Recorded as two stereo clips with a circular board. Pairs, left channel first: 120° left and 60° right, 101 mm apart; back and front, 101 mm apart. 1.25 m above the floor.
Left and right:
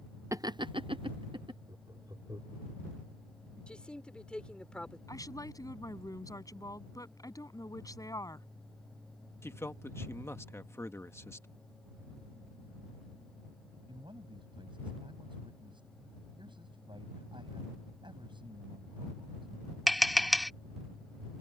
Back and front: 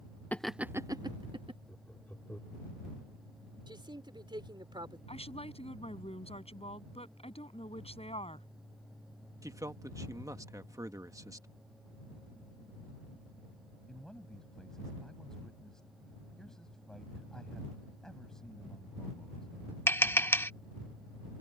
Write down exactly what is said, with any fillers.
She seemed to be taking the proper... I should like to go to my rooms, Archibald, but I don't know which they are. She felt that she must have further assistance. In one of these places, I once witnessed the fiercest fight I have ever seen among hobos.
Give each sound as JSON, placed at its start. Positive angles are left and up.
{"t": 0.3, "sound": "laughter", "azimuth_deg": -110}
{"t": 1.7, "sound": "laughter", "azimuth_deg": -105}
{"t": 3.7, "sound": "a man speaking", "azimuth_deg": 40}
{"t": 5.1, "sound": "a woman speaking", "azimuth_deg": 175}
{"t": 9.4, "sound": "a man speaking", "azimuth_deg": 55}
{"t": 13.9, "sound": "a man speaking", "azimuth_deg": -95}
{"t": 19.9, "sound": "tapping", "azimuth_deg": -150}